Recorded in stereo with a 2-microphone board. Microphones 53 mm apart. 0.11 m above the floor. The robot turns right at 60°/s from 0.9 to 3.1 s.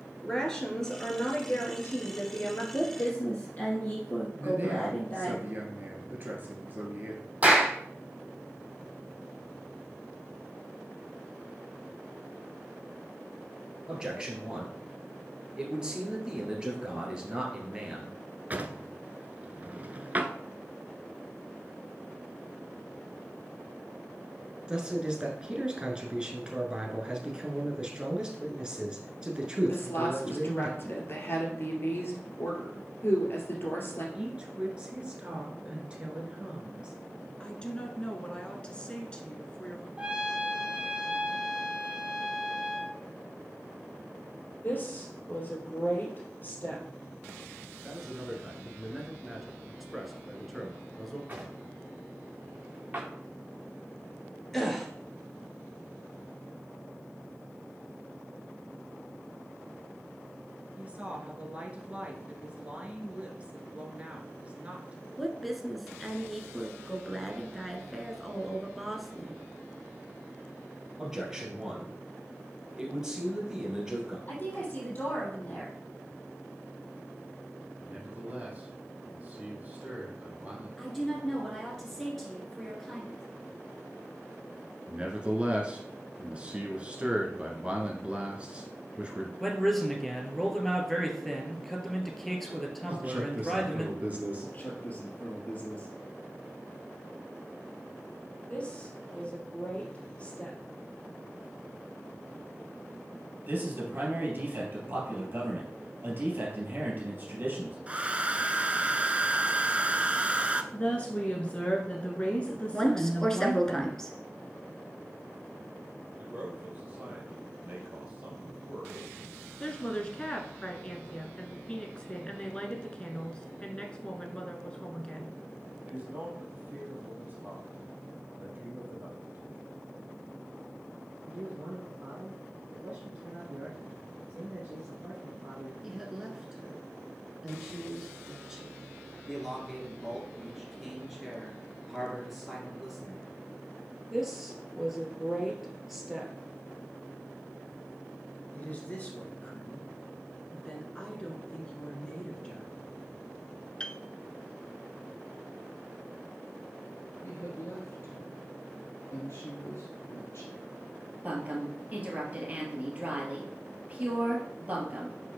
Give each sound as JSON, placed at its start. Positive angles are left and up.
{"t": 0.2, "sound": "a woman speaking", "azimuth_deg": 15, "distance_m": 1.7}
{"t": 2.7, "sound": "a woman speaking", "side_deg": 45, "distance_m": 2.5}
{"t": 4.3, "sound": "a man speaking", "side_deg": -40, "distance_m": 2.0}
{"t": 7.4, "sound": "a clap", "side_deg": -25, "distance_m": 3.5}
{"t": 13.9, "sound": "a man speaking", "side_deg": -15, "distance_m": 1.9}
{"t": 18.5, "sound": "a drawer", "side_deg": -35, "distance_m": 0.6}
{"t": 24.7, "sound": "a man speaking", "side_deg": -15, "distance_m": 1.2}
{"t": 29.7, "sound": "a woman speaking", "side_deg": 45, "distance_m": 2.0}
{"t": 34.1, "sound": "a woman speaking", "side_deg": -20, "distance_m": 1.3}
{"t": 37.4, "sound": "a woman speaking", "side_deg": 20, "distance_m": 1.1}
{"t": 40.0, "sound": "a trumpet", "side_deg": -20, "distance_m": 0.7}
{"t": 44.6, "sound": "a woman speaking", "side_deg": 40, "distance_m": 2.5}
{"t": 47.8, "sound": "a man speaking", "side_deg": 0, "distance_m": 1.2}
{"t": 51.3, "sound": "a drawer", "side_deg": -35, "distance_m": 2.0}
{"t": 54.5, "sound": "a gasp", "side_deg": 5, "distance_m": 1.4}
{"t": 60.8, "sound": "a woman speaking", "side_deg": -25, "distance_m": 1.5}
{"t": 65.2, "sound": "a woman speaking", "side_deg": 0, "distance_m": 1.1}
{"t": 71.0, "sound": "a man speaking", "side_deg": -10, "distance_m": 3.0}
{"t": 74.3, "sound": "a woman speaking", "side_deg": 35, "distance_m": 3.0}
{"t": 77.8, "sound": "a man speaking", "side_deg": -25, "distance_m": 3.5}
{"t": 80.8, "sound": "a woman speaking", "side_deg": 5, "distance_m": 1.8}
{"t": 84.9, "sound": "a man speaking", "side_deg": -20, "distance_m": 1.4}
{"t": 89.4, "sound": "a man speaking", "side_deg": 5, "distance_m": 1.8}
{"t": 92.9, "sound": "a man speaking", "side_deg": -30, "distance_m": 1.9}
{"t": 94.4, "sound": "a man speaking", "side_deg": 25, "distance_m": 2.0}
{"t": 98.5, "sound": "a woman speaking", "side_deg": 20, "distance_m": 2.5}
{"t": 103.5, "sound": "a man speaking", "side_deg": -40, "distance_m": 3.0}
{"t": 107.9, "sound": "a hair dryer", "side_deg": -25, "distance_m": 0.5}
{"t": 110.7, "sound": "a woman speaking", "side_deg": 25, "distance_m": 1.2}
{"t": 112.7, "sound": "a woman speaking", "side_deg": 10, "distance_m": 1.3}
{"t": 116.2, "sound": "a man speaking", "side_deg": -40, "distance_m": 3.0}
{"t": 119.6, "sound": "a woman speaking", "side_deg": 20, "distance_m": 1.2}
{"t": 125.9, "sound": "a man speaking", "side_deg": -35, "distance_m": 3.0}
{"t": 131.2, "sound": "a man speaking", "side_deg": -30, "distance_m": 1.6}
{"t": 135.8, "sound": "a woman speaking", "side_deg": -10, "distance_m": 1.2}
{"t": 139.2, "sound": "a man speaking", "side_deg": 0, "distance_m": 1.9}
{"t": 144.1, "sound": "a woman speaking", "side_deg": -5, "distance_m": 2.0}
{"t": 148.5, "sound": "a man speaking", "side_deg": 30, "distance_m": 1.7}
{"t": 150.5, "sound": "a woman speaking", "side_deg": 20, "distance_m": 1.2}
{"t": 153.8, "sound": "a piano", "side_deg": 20, "distance_m": 0.6}
{"t": 157.2, "sound": "a woman speaking", "side_deg": 45, "distance_m": 1.8}
{"t": 161.2, "sound": "a woman speaking", "side_deg": -30, "distance_m": 3.0}